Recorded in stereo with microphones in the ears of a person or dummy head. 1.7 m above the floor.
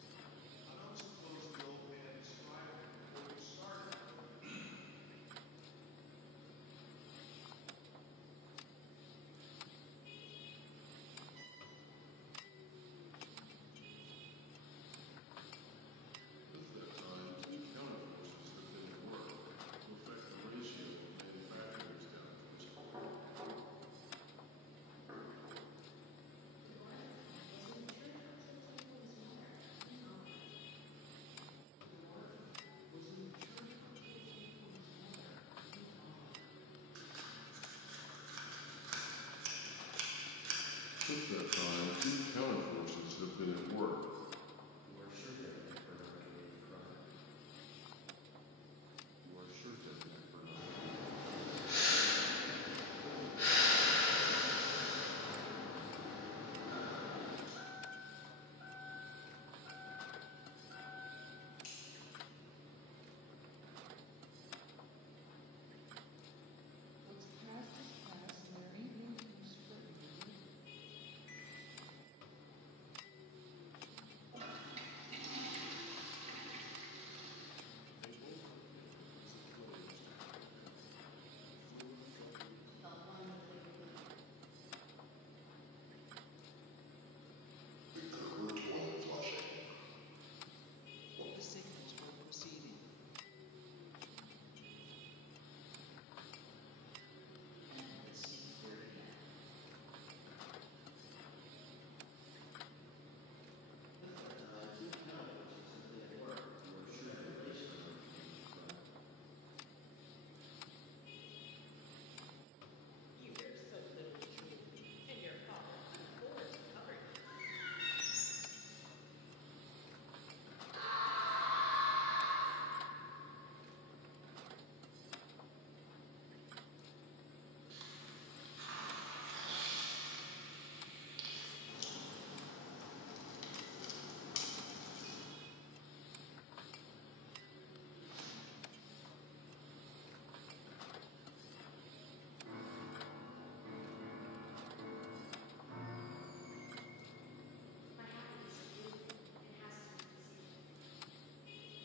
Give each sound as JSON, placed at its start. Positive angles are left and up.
{"t": 0.7, "sound": "a man speaking", "side_deg": 60, "distance_m": 1.1}
{"t": 4.4, "sound": "throat clearing", "side_deg": -75, "distance_m": 1.4}
{"t": 11.3, "sound": "a trumpet", "side_deg": -65, "distance_m": 0.8}
{"t": 16.5, "sound": "a man speaking", "side_deg": -80, "distance_m": 0.9}
{"t": 22.8, "sound": "knocking", "side_deg": -15, "distance_m": 1.3}
{"t": 26.6, "sound": "a woman speaking", "side_deg": 75, "distance_m": 2.0}
{"t": 31.8, "sound": "a woman speaking", "side_deg": 50, "distance_m": 1.8}
{"t": 37.0, "sound": "scissors", "side_deg": -65, "distance_m": 0.7}
{"t": 41.0, "sound": "a man speaking", "side_deg": 85, "distance_m": 0.6}
{"t": 44.9, "sound": "a man speaking", "side_deg": 0, "distance_m": 1.7}
{"t": 49.2, "sound": "a man speaking", "side_deg": -35, "distance_m": 0.6}
{"t": 50.5, "sound": "breathing", "side_deg": 20, "distance_m": 1.8}
{"t": 57.5, "sound": "a chime", "side_deg": -45, "distance_m": 2.0}
{"t": 61.6, "sound": "scissors", "side_deg": 45, "distance_m": 1.6}
{"t": 67.1, "sound": "a woman speaking", "side_deg": -25, "distance_m": 0.6}
{"t": 71.3, "sound": "a microwave", "side_deg": 60, "distance_m": 0.7}
{"t": 74.3, "sound": "a toilet flushing", "side_deg": -35, "distance_m": 0.6}
{"t": 78.0, "sound": "a man speaking", "side_deg": 65, "distance_m": 0.7}
{"t": 82.7, "sound": "a woman speaking", "side_deg": -10, "distance_m": 1.1}
{"t": 88.0, "sound": "a toilet flushing", "side_deg": -70, "distance_m": 0.8}
{"t": 91.3, "sound": "a woman speaking", "side_deg": 50, "distance_m": 0.6}
{"t": 97.7, "sound": "a man speaking", "side_deg": -50, "distance_m": 1.3}
{"t": 104.0, "sound": "a man speaking", "side_deg": 45, "distance_m": 1.4}
{"t": 106.6, "sound": "a man speaking", "side_deg": -45, "distance_m": 0.8}
{"t": 113.2, "sound": "a woman speaking", "side_deg": 50, "distance_m": 1.0}
{"t": 117.2, "sound": "a bird", "side_deg": 65, "distance_m": 0.7}
{"t": 120.7, "sound": "a scream", "side_deg": -50, "distance_m": 0.5}
{"t": 127.7, "sound": "a hiss", "side_deg": -60, "distance_m": 0.6}
{"t": 131.7, "sound": "a crack", "side_deg": 65, "distance_m": 1.0}
{"t": 137.9, "sound": "a whoosh", "side_deg": -70, "distance_m": 0.6}
{"t": 142.4, "sound": "a piano", "side_deg": -70, "distance_m": 1.3}
{"t": 148.0, "sound": "a woman speaking", "side_deg": 60, "distance_m": 2.0}